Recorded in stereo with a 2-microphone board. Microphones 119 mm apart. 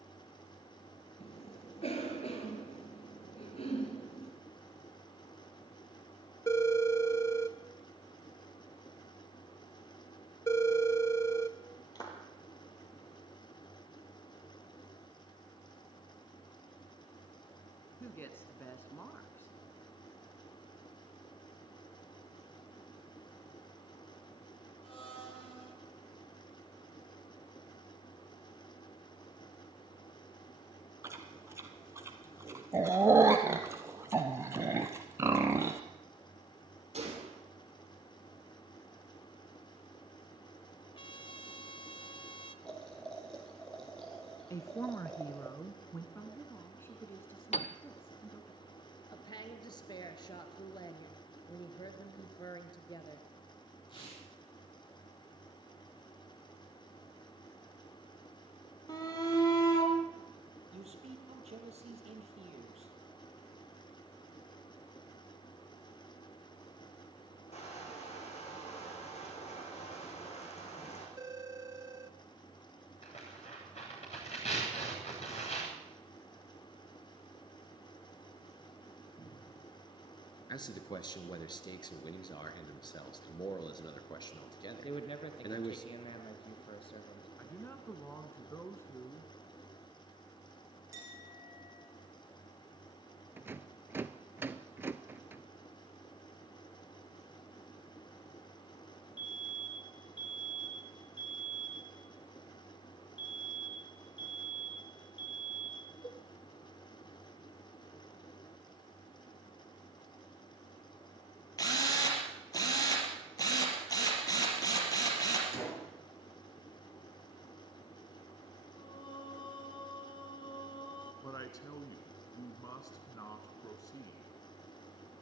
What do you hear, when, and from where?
1.2 s a cough: 55° left (ahead or behind), 3 m
6.5 s a phone ringing: 25° left (ahead or behind), 1.0 m
11.9 s a clap: 35° left (ahead or behind), 3 m
18.0 s a woman speaking: 20° left (ahead or behind), 1.4 m
24.8 s a blender: 50° left (ahead or behind), 4.5 m
31.0 s chewing: 20° right (ahead or behind), 1.7 m
36.9 s a gunshot: 60° right (ahead or behind), 6 m
40.9 s a trumpet: 45° left (ahead or behind), 0.9 m
42.6 s boiling: 5° left (ahead or behind), 2.5 m
44.5 s a woman speaking: 25° left (ahead or behind), 1.4 m
46.1 s a woman speaking: 20° left (ahead or behind), 1.7 m
47.5 s a piano: 65° left (ahead or behind), 0.9 m
49.1 s a woman speaking: 40° left (ahead or behind), 2 m
53.9 s tearing paper: 45° left (ahead or behind), 8.5 m
58.9 s a shout: 30° left (ahead or behind), 3.5 m
60.7 s a man speaking: 65° right (ahead or behind), 3.5 m
67.5 s crushing: 70° left (ahead or behind), 5 m
71.2 s a phone ringing: 30° right (ahead or behind), 0.8 m
73.0 s tearing paper: 65° left (ahead or behind), 10 m
79.2 s a cupboard door: 40° left (ahead or behind), 6 m
80.5 s a man speaking: 40° left (ahead or behind), 1.7 m
84.8 s a man speaking: 50° left (ahead or behind), 1.9 m
87.4 s a man speaking: 20° left (ahead or behind), 1.4 m
90.9 s a clink: 25° right (ahead or behind), 7.5 m
93.4 s a rattle: 20° right (ahead or behind), 0.7 m
99.2 s a fire alarm: 45° left (ahead or behind), 3.5 m
106.0 s a cowbell: 45° left (ahead or behind), 1.8 m
111.6 s a drill: 30° left (ahead or behind), 4 m
115.5 s a gunshot: 25° left (ahead or behind), 3 m
118.8 s singing: 45° left (ahead or behind), 1.5 m
121.2 s a woman speaking: 30° left (ahead or behind), 1.2 m